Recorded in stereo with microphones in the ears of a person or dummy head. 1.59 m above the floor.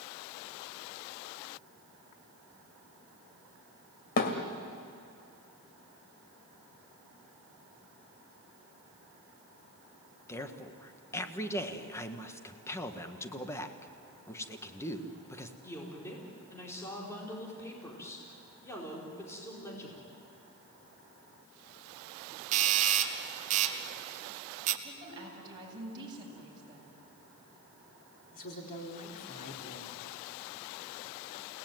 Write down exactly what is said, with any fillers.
Therefore, every day I must compel them to go back, which they can do because... He opened it, and I saw a bundle of papers, yellow but still legible. Get them advertising decent ways then. This was a done right for my day.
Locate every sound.
4.2 s a thud: 45° left (ahead or behind), 2 m
10.3 s a woman speaking: 15° left (ahead or behind), 1.6 m
15.6 s a woman speaking: 15° left (ahead or behind), 4.5 m
22.5 s a doorbell: 40° right (ahead or behind), 1.7 m
24.8 s a woman speaking: 25° right (ahead or behind), 7 m
28.3 s a woman speaking: 45° left (ahead or behind), 4 m